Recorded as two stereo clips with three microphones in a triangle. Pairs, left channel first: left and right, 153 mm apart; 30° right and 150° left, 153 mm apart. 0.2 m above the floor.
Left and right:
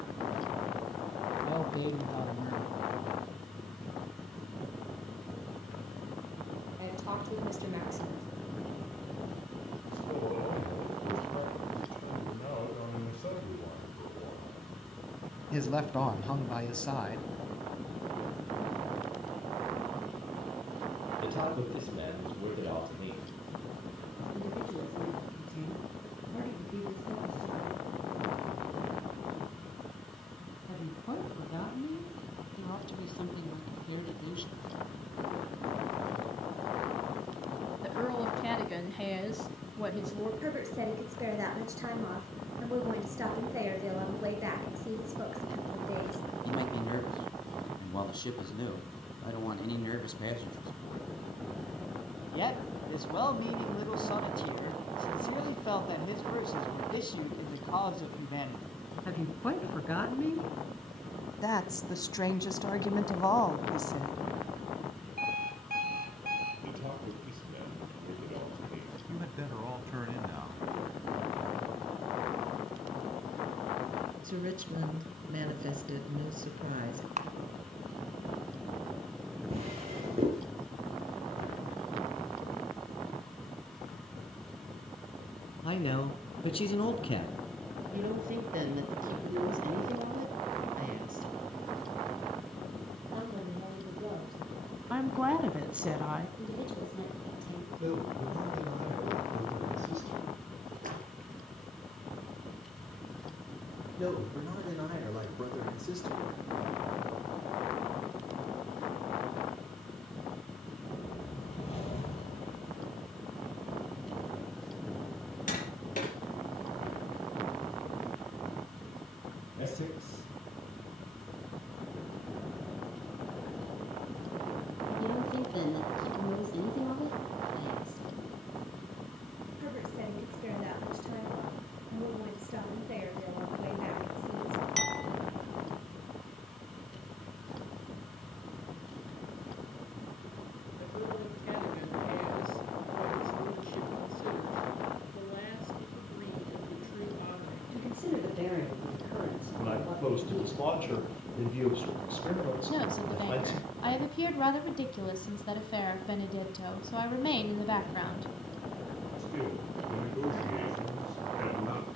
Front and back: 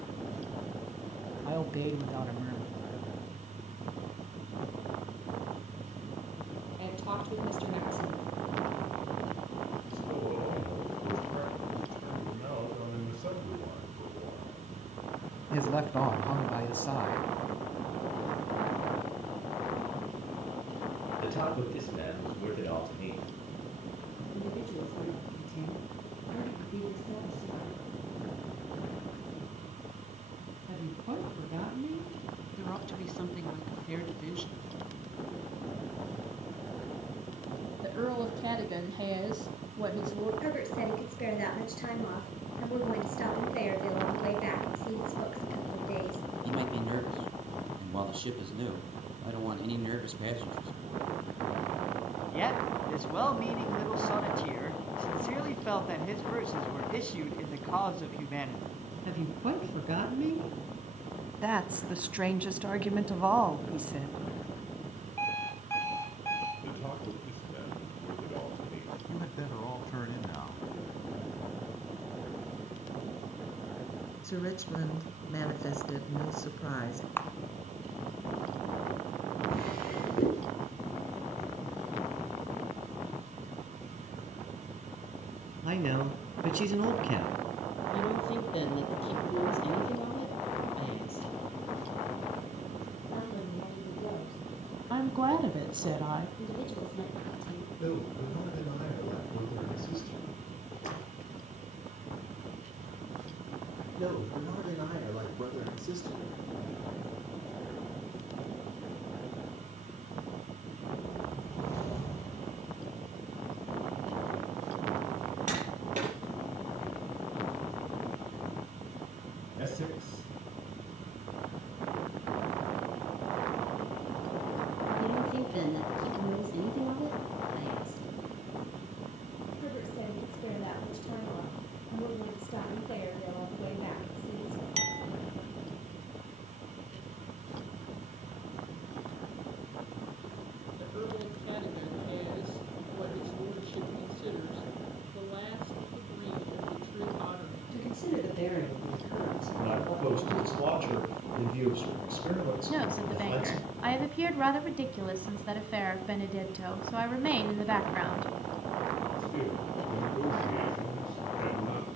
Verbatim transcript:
I obeyed without a murmur. I have talked with Mister Maximov. Still, what I know is those cartridges turned him out on an assembly line for a while. His left arm hung by his side. The talk with this man was worth it all to me. Individuals like Tim started to feel set aside. Have you quite forgotten me? There ought to be something like a fair division. The Earl of Cadogan has what his lord... Herbert said he could spare that much time off, and we're going to stop in Fairville on the way back and see his folks a couple of days. He might be nervous, and while the ship is new, I don't want any nervous passengers aboard. Yet, this well-meaning little sonneteer sincerely felt that his verses were issued in the cause of humanity. Have you quite forgotten me? That's the strangest argument of all, he said. The talk with this man was worth it all to me. You had better all turn in now. Sir Richmond manifested no surprise. I know, but she's an old cat. You don't think, then, that the keeper knows anything of it? I asked. I'm wondering why you wrote. I'm glad of it, said I. Individuals might come to. Bill, Bernard and I are like brother and sister. No, Bernard and I are like brother and sister. Essex. You don't think, then, that the keeper knows anything of it? I asked. Herbert said he could spare that much time off, and we're going to stop in Fairville on the way back and see his folks. The Earl of Cadogan has what his lordship considers the last degree of the true honor. To consider the bearing of the occurrence. And I propose to dislodge her in view of certain experiments. No, said the banker. I have appeared rather ridiculous since that affair of Benedetto, so I remain in the background. Still, the negotiations have not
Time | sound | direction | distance
1.4 | a man speaking | 110° left | 1.0 m
6.8 | a woman speaking | 155° right | 4.5 m
9.8 | a man speaking | 140° left | 7.5 m
15.5 | a man speaking | 20° left | 1.3 m
21.2 | a man speaking | 35° right | 4.5 m
24.3 | a woman speaking | 10° left | 3.5 m
30.7 | a woman speaking | 140° left | 2 m
32.6 | a woman speaking | 55° left | 1.9 m
37.8 | a woman speaking | straight behind | 1.1 m
40.4 | a woman speaking | 20° right | 4 m
46.4 | a man speaking | 130° left | 1.9 m
52.3 | a man speaking | 50° left | 1.4 m
59.0 | a woman speaking | 165° left | 2 m
61.4 | a woman speaking | 85° left | 1.1 m
65.2 | an alarm clock | 105° right | 2 m
66.6 | a man speaking | 105° right | 4 m
69.1 | a man speaking | 45° right | 1.2 m
74.2 | a woman speaking | 100° right | 2.5 m
77.2 | a camera shutter | 105° right | 1.4 m
79.5 | a drawer | 40° right | 6.5 m
85.6 | a man speaking | 135° left | 1.8 m
87.9 | a woman speaking | 75° right | 3.5 m
93.1 | a woman speaking | 30° right | 7 m
94.9 | a woman speaking | 170° right | 1.3 m
96.4 | a woman speaking | 30° left | 6.5 m
97.8 | a man speaking | 45° right | 9 m
100.7 | a splash | 65° right | 4 m
104.0 | a man speaking | 175° right | 7 m
110.9 | a whoosh | 40° left | 5.5 m
115.5 | tapping | 120° left | 6 m
119.6 | a man speaking | 115° left | 7 m
125.0 | a woman speaking | 145° left | 2.0 m
129.6 | a woman speaking | 85° right | 5 m
134.8 | a clink | 175° left | 1.1 m
140.8 | a woman speaking | 100° left | 2.5 m
147.7 | a man speaking | 10° right | 8.5 m
149.6 | a man speaking | 170° left | 5.5 m
152.7 | a woman speaking | 80° left | 1.6 m
159.2 | a man speaking | 5° right | 9.5 m